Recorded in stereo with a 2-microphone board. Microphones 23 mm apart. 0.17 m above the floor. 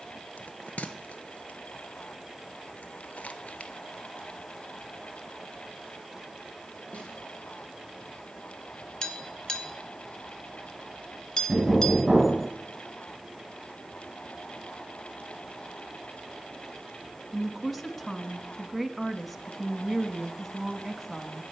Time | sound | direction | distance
0.4 | a bell | 65° left (ahead or behind) | 1.0 m
6.9 | a snare drum | 60° left (ahead or behind) | 3.5 m
9.0 | tapping | 30° left (ahead or behind) | 0.9 m
11.5 | knocking | 20° right (ahead or behind) | 2.0 m
17.3 | a woman speaking | 5° left (ahead or behind) | 1.1 m